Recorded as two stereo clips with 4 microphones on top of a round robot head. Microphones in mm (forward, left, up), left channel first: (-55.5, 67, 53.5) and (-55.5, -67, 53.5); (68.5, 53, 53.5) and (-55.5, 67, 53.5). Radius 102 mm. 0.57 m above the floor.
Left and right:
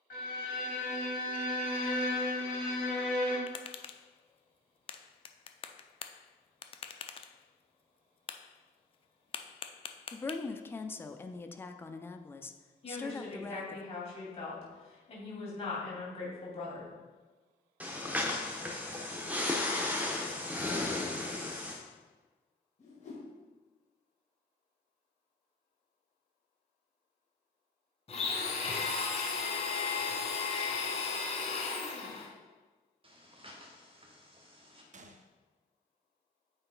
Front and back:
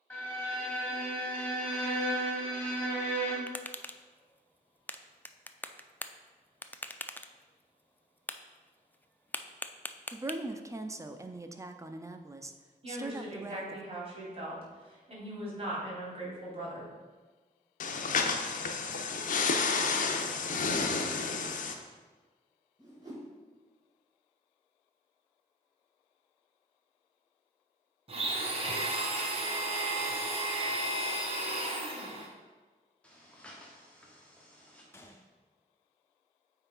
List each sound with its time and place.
0.1 s a violin: 75° left, 2.5 m
3.5 s tapping: 65° left, 0.5 m
10.1 s a woman speaking: 145° left, 0.6 m
12.8 s a woman speaking: 130° left, 3 m
17.8 s breathing: 10° right, 0.6 m
22.8 s a whoosh: 120° left, 3 m
28.1 s a blender: 135° left, 1.7 m
33.0 s breathing: 85° right, 1.1 m
34.9 s a gunshot: 75° right, 0.5 m